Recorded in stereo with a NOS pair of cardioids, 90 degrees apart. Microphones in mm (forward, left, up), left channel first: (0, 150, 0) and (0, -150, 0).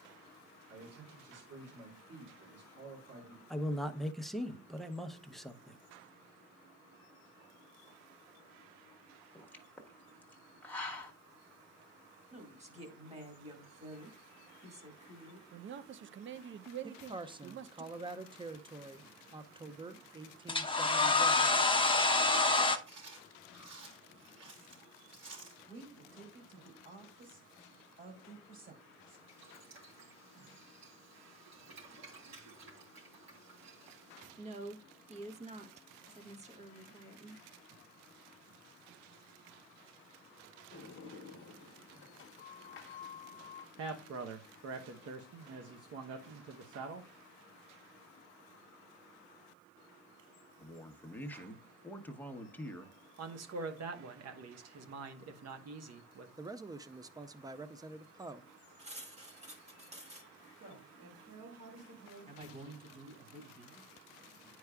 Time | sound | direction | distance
0.7 | a man speaking | 55° right | 3 m
3.5 | a man speaking | straight ahead | 0.7 m
9.3 | a pop | 5° left | 1.2 m
12.3 | a woman speaking | 20° right | 2 m
15.5 | a man speaking | 40° right | 0.5 m
16.8 | a woman speaking | 15° right | 0.7 m
20.5 | a hair dryer | 15° left | 1.0 m
22.9 | chewing | 55° right | 3.5 m
25.7 | a woman speaking | 40° right | 3 m
29.3 | boiling | 65° right | 3 m
34.4 | a woman speaking | 20° right | 0.9 m
40.7 | a sliding door | 40° left | 1.1 m
43.8 | a man speaking | 55° right | 0.9 m
50.6 | a man speaking | 5° left | 0.9 m
53.2 | a man speaking | 55° right | 1.2 m
56.4 | a man speaking | 15° right | 0.5 m
58.8 | cutlery clinking | 25° right | 1.3 m
60.6 | a woman speaking | 55° right | 2.5 m
62.3 | a man speaking | 30° right | 2.5 m